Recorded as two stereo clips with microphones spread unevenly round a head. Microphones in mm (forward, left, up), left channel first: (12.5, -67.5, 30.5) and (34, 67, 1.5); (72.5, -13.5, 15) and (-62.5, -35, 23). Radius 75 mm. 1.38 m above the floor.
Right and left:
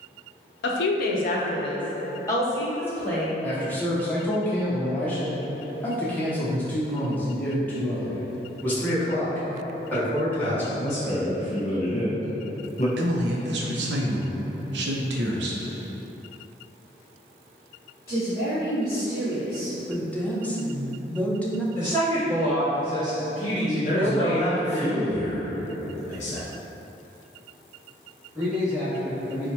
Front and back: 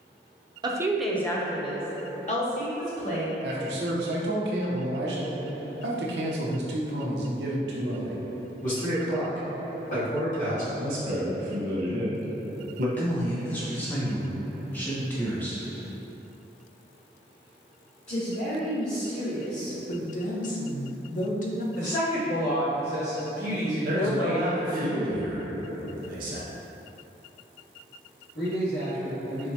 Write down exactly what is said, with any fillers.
A few days after this, Elsie was playing. After service, I told Campbell I should have to cancel his two phones he did too early. It was three o'clock. At a quarter past. That's better if you really did. What Emily is reciting, shed tears. Tis very mysterious with dancing, though to them. The second Bullock possesses beauties in their way. They said. Three days after,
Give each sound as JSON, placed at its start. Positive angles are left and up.
{"t": 0.6, "sound": "a woman speaking", "azimuth_deg": -110, "distance_m": 0.5}
{"t": 3.4, "sound": "a man speaking", "azimuth_deg": -175, "distance_m": 0.7}
{"t": 8.6, "sound": "a man speaking", "azimuth_deg": -20, "distance_m": 1.7}
{"t": 10.8, "sound": "a man speaking", "azimuth_deg": -145, "distance_m": 0.9}
{"t": 13.0, "sound": "a man speaking", "azimuth_deg": 90, "distance_m": 0.5}
{"t": 18.1, "sound": "a woman speaking", "azimuth_deg": -30, "distance_m": 1.0}
{"t": 19.9, "sound": "a woman speaking", "azimuth_deg": -20, "distance_m": 0.6}
{"t": 21.8, "sound": "a woman speaking", "azimuth_deg": -35, "distance_m": 1.9}
{"t": 23.8, "sound": "a man speaking", "azimuth_deg": -145, "distance_m": 0.9}
{"t": 28.4, "sound": "a man speaking", "azimuth_deg": -5, "distance_m": 1.5}